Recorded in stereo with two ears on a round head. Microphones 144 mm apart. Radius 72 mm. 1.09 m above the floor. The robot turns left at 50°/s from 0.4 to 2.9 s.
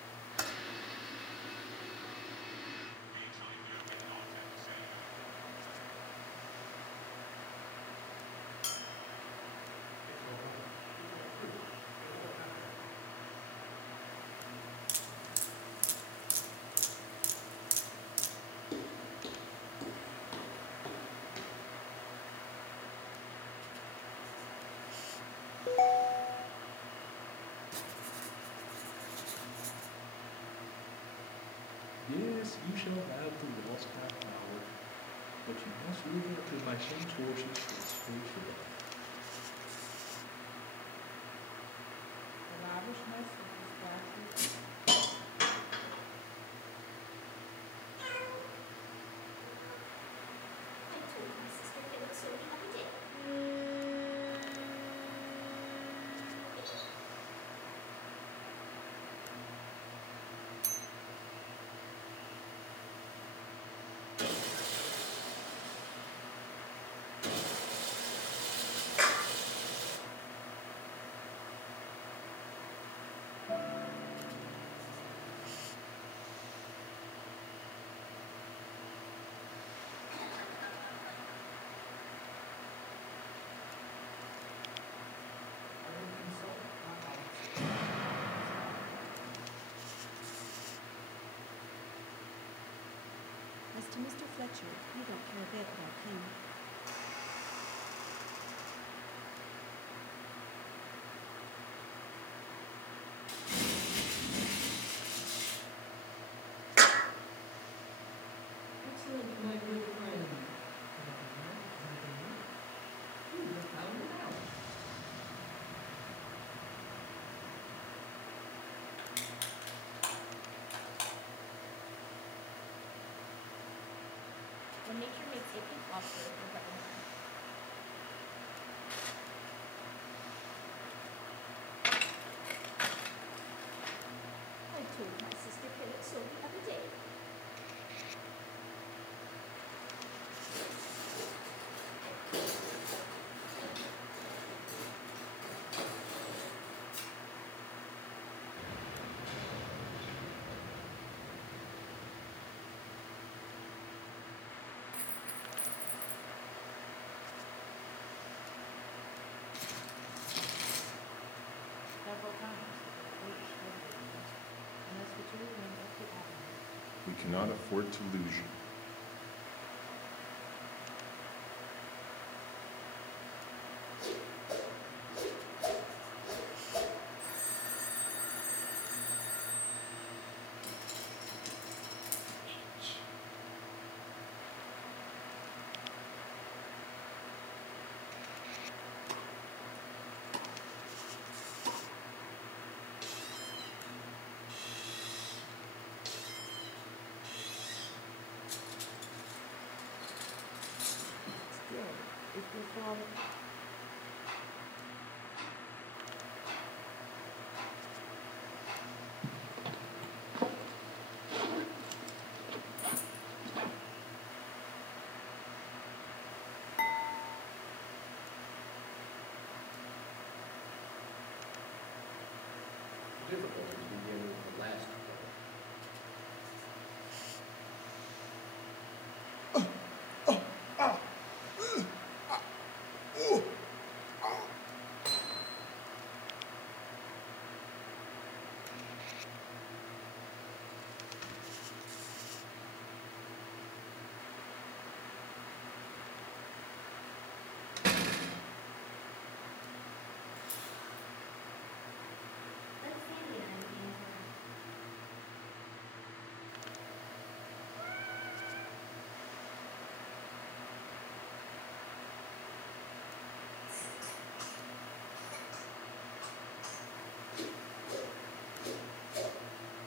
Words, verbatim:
Yes, you shall have the walls half hour, but you must live up to my change horses for the space for them. The lavishness of this practice. I told my sister Philip so the other day. As to Mister Fletcher, you don't care a bit about him. Excellent, my good friend. You have found it out. When nature makes a pink lobster, you'll get one. I told my sister Philip so the other day. Several times, unless the two remain up the avenue. We cannot afford to lose you. If your father... The difficulties begin with the last one.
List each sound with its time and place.
0.4 s typing on a keyboard: 20° right (ahead or behind), 1.6 m; by 0.5 s 25° right (ahead or behind), 1.6 m
3.1 s whispering: 30° right (ahead or behind), 1.0 m
8.6 s a bell: 50° left (ahead or behind), 1.2 m
10.1 s a man speaking: 80° left, 2.5 m
14.9 s dripping: 15° right (ahead or behind), 0.9 m
18.7 s footsteps: 25° left (ahead or behind), 1.3 m; by 21.6 s 5° left (ahead or behind), 2.5 m
25.7 s a ringtone: 40° left (ahead or behind), 0.5 m
27.7 s writing: 65° right (ahead or behind), 2 m
32.0 s a man speaking: 65° left (ahead or behind), 1.3 m
37.5 s a dropped coin: centre (ahead or behind), 4 m
42.5 s a woman speaking: 35° left (ahead or behind), 1.2 m
44.4 s a hiss: 60° left (ahead or behind), 2.5 m
48.0 s a cat meowing: 5° left (ahead or behind), 5.5 m
50.9 s a woman speaking: 50° left (ahead or behind), 3.5 m
53.1 s a violin: 15° left (ahead or behind), 2 m
56.6 s a giggle: 35° left (ahead or behind), 4 m
60.6 s a bell: 20° right (ahead or behind), 0.5 m
64.2 s sawing: 75° right (ahead or behind), 2.5 m
69.0 s a clap: 5° right (ahead or behind), 4.5 m
73.5 s a guitar: 15° left (ahead or behind), 5 m
80.1 s a cough: 60° left (ahead or behind), 6 m
85.8 s a man speaking: 15° left (ahead or behind), 6 m
87.5 s an explosion: 5° left (ahead or behind), 3 m
93.7 s a woman speaking: 45° right (ahead or behind), 0.7 m
96.7 s a squeak: 20° left (ahead or behind), 4.5 m
103.3 s crumpling: 60° left (ahead or behind), 6 m
106.8 s a clap: 75° right (ahead or behind), 1.0 m
108.8 s a woman speaking: 10° right (ahead or behind), 4.5 m
114.3 s an explosion: 40° left (ahead or behind), 3.5 m
119.0 s crushing: 50° left (ahead or behind), 3 m
124.9 s a woman speaking: 10° right (ahead or behind), 1.0 m
128.9 s dishes clattering: 10° left (ahead or behind), 0.7 m
134.7 s a woman speaking: 20° right (ahead or behind), 1.1 m
140.5 s a drawer: 30° left (ahead or behind), 7 m
146.9 s a thud: 40° left (ahead or behind), 4.5 m
148.6 s an explosion: 40° left (ahead or behind), 2 m
154.9 s a dropped coin: 10° right (ahead or behind), 1.2 m
159.5 s crumpling: 70° left (ahead or behind), 2.5 m
162.1 s a woman speaking: 10° left (ahead or behind), 1.4 m
167.1 s a man speaking: 25° left (ahead or behind), 1.0 m
174.0 s a whoosh: 10° left (ahead or behind), 6.5 m
177.2 s a phone ringing: 15° left (ahead or behind), 1.8 m
180.6 s dripping: 65° left (ahead or behind), 4 m
182.4 s whispering: 45° right (ahead or behind), 2 m
189.1 s a pop: 55° right (ahead or behind), 1.8 m
193.0 s a squeak: 5° right (ahead or behind), 3 m
198.5 s cutlery clinking: 75° left (ahead or behind), 2 m
201.5 s a woman speaking: 20° left (ahead or behind), 1.3 m
203.2 s ticking: 35° left (ahead or behind), 7 m
209.2 s a zipper: 30° right (ahead or behind), 0.6 m
212.8 s keys jangling: 65° left (ahead or behind), 1.6 m
216.8 s dishes clattering: 65° left (ahead or behind), 1.5 m
223.2 s a man speaking: 80° right, 3 m
229.5 s a shout: 20° left (ahead or behind), 0.7 m
235.1 s hammering: 10° right (ahead or behind), 4 m
241.2 s snoring: 55° left (ahead or behind), 1.6 m
247.8 s a door slam: 60° right (ahead or behind), 0.9 m
250.4 s a camera shutter: 35° left (ahead or behind), 7.5 m
252.8 s a woman speaking: 55° left (ahead or behind), 5.5 m
257.8 s singing: 25° right (ahead or behind), 0.9 m
263.7 s a cough: 25° left (ahead or behind), 5 m
267.3 s a whoosh: 75° left (ahead or behind), 4.5 m